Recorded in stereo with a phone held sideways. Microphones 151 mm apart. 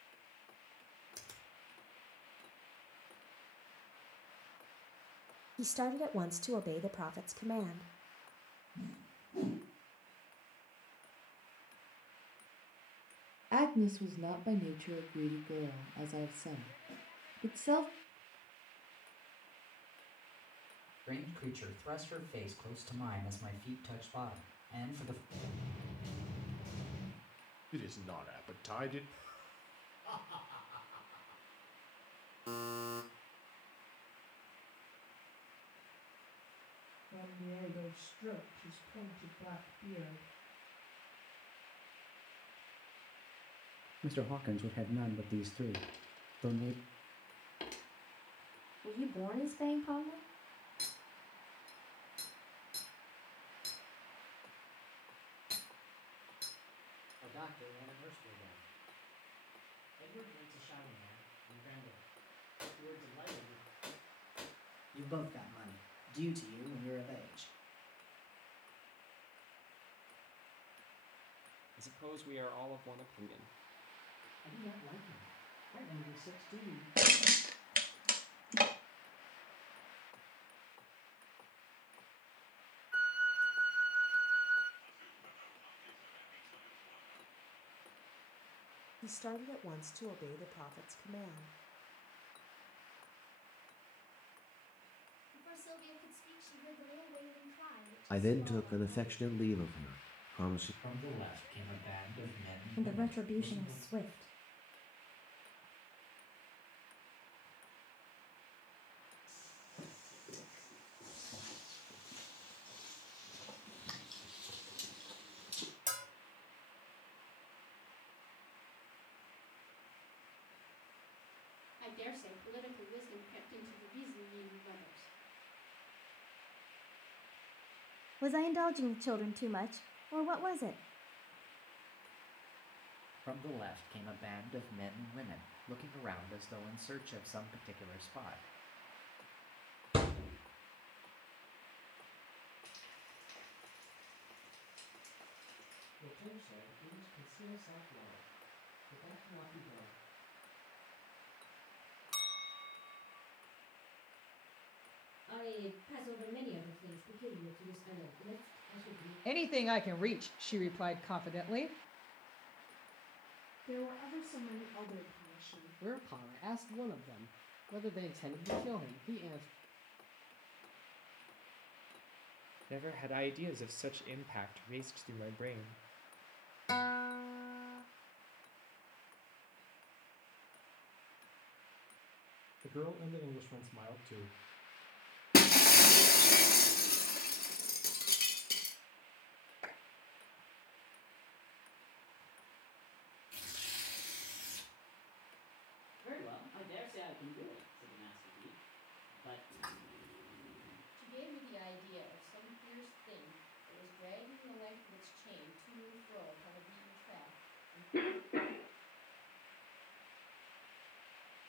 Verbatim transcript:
He started at once to obey the prophet's command. Agnes was not by nature a greedy girl, as I have said, but self... The strange creature thrust her face close to mine as my feet touched bottom, and for the... It is not appetite, it... Don Diego stroked his pointed black beard. Mister Hawkins would have none but these three. Though they... Were you born in Spain, Pablo? A doctor and a nurse were there. Edward went to Chaminade and Grandel. We were delighted with... You both got money, due to you when you're of age. I suppose we are all of one opinion. I do not like him. I'm only sixteen. He started at once to obey the prophet's command. Before Sylvia could speak, she heard the little wailing cry. I then took an affectionate leave of her, promising... From the left came a band of men... And the retribution was swift. I dare say political wisdom crept into the reasoning of others. Was I indulging the children too much, or what was it? From the left came a band of men and women, looking around as though in search of some particular spot. The torso begins to conceal self-love, but that cannot be done. I pass over many other things peculiar to this island. Left, I should be. Anything I can reach, she replied confidently. There were ever so many other passions. Whereupon I asked one of them whether they intended to kill him. He answered, Never had ideas of such impact raced through my brain. The girl and the Englishman smiled too. Very well, I dare say I can do it, said the Master Thief. But she gave me the idea of some fierce thing that was dragging the length of its chain to and fro upon a beaten track.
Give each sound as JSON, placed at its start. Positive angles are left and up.
{"t": 1.1, "sound": "a finger snap", "side_deg": -25, "distance_m": 1.3}
{"t": 5.6, "sound": "a woman speaking", "side_deg": -25, "distance_m": 0.7}
{"t": 8.8, "sound": "a whoosh", "side_deg": 70, "distance_m": 6.5}
{"t": 13.5, "sound": "a woman speaking", "side_deg": -60, "distance_m": 0.8}
{"t": 16.9, "sound": "a snare drum", "side_deg": 60, "distance_m": 5.0}
{"t": 21.1, "sound": "a man speaking", "side_deg": -40, "distance_m": 3.5}
{"t": 25.3, "sound": "an explosion", "side_deg": 70, "distance_m": 7.0}
{"t": 27.7, "sound": "a man speaking", "side_deg": 0, "distance_m": 1.0}
{"t": 29.1, "sound": "laughter", "side_deg": 75, "distance_m": 4.5}
{"t": 32.5, "sound": "a buzzer", "side_deg": -35, "distance_m": 1.5}
{"t": 37.1, "sound": "a woman speaking", "side_deg": 75, "distance_m": 5.0}
{"t": 44.0, "sound": "a man speaking", "side_deg": -25, "distance_m": 0.8}
{"t": 45.7, "sound": "a dropped coin", "side_deg": 55, "distance_m": 1.2}
{"t": 48.8, "sound": "a woman speaking", "side_deg": 15, "distance_m": 1.8}
{"t": 50.8, "sound": "a clink", "side_deg": -80, "distance_m": 1.3}
{"t": 57.2, "sound": "a man speaking", "side_deg": -25, "distance_m": 3.0}
{"t": 60.0, "sound": "a man speaking", "side_deg": 80, "distance_m": 4.0}
{"t": 62.6, "sound": "a gunshot", "side_deg": -10, "distance_m": 1.7}
{"t": 64.9, "sound": "a man speaking", "side_deg": 0, "distance_m": 1.8}
{"t": 71.8, "sound": "a man speaking", "side_deg": -45, "distance_m": 0.9}
{"t": 74.4, "sound": "a man speaking", "side_deg": 25, "distance_m": 2.5}
{"t": 77.0, "sound": "crushing", "side_deg": -65, "distance_m": 0.8}
{"t": 82.9, "sound": "a flute", "side_deg": -5, "distance_m": 0.5}
{"t": 84.8, "sound": "whispering", "side_deg": 65, "distance_m": 3.5}
{"t": 89.0, "sound": "a woman speaking", "side_deg": 20, "distance_m": 0.9}
{"t": 95.3, "sound": "a woman speaking", "side_deg": 80, "distance_m": 3.5}
{"t": 98.1, "sound": "a man speaking", "side_deg": 15, "distance_m": 0.6}
{"t": 100.8, "sound": "a man speaking", "side_deg": 60, "distance_m": 6.0}
{"t": 102.8, "sound": "a woman speaking", "side_deg": 10, "distance_m": 1.0}
{"t": 109.3, "sound": "footsteps", "side_deg": 55, "distance_m": 6.5}
{"t": 115.9, "sound": "a bell", "side_deg": -55, "distance_m": 0.9}
{"t": 121.8, "sound": "a woman speaking", "side_deg": 80, "distance_m": 7.5}
{"t": 128.2, "sound": "a woman speaking", "side_deg": -15, "distance_m": 0.6}
{"t": 133.3, "sound": "a man speaking", "side_deg": -10, "distance_m": 1.2}
{"t": 139.9, "sound": "a thud", "side_deg": -35, "distance_m": 1.2}
{"t": 142.6, "sound": "frying", "side_deg": 80, "distance_m": 4.0}
{"t": 146.0, "sound": "a man speaking", "side_deg": 85, "distance_m": 6.5}
{"t": 152.1, "sound": "a clink", "side_deg": 0, "distance_m": 3.0}
{"t": 155.3, "sound": "a woman speaking", "side_deg": 80, "distance_m": 6.5}
{"t": 159.2, "sound": "a woman speaking", "side_deg": 5, "distance_m": 0.6}
{"t": 163.7, "sound": "a woman speaking", "side_deg": 65, "distance_m": 1.6}
{"t": 165.8, "sound": "a man speaking", "side_deg": -25, "distance_m": 0.8}
{"t": 168.4, "sound": "a door slam", "side_deg": 75, "distance_m": 3.5}
{"t": 172.7, "sound": "a man speaking", "side_deg": -60, "distance_m": 0.6}
{"t": 176.7, "sound": "a guitar", "side_deg": 25, "distance_m": 0.7}
{"t": 182.6, "sound": "a man speaking", "side_deg": -30, "distance_m": 1.2}
{"t": 185.3, "sound": "breaking glass", "side_deg": 85, "distance_m": 0.7}
{"t": 189.6, "sound": "a clap", "side_deg": -45, "distance_m": 2.5}
{"t": 193.3, "sound": "tearing paper", "side_deg": -60, "distance_m": 1.9}
{"t": 196.0, "sound": "a man speaking", "side_deg": 70, "distance_m": 2.5}
{"t": 199.5, "sound": "a pop", "side_deg": -15, "distance_m": 3.0}
{"t": 201.0, "sound": "a woman speaking", "side_deg": 75, "distance_m": 3.5}
{"t": 207.9, "sound": "a cough", "side_deg": 80, "distance_m": 1.5}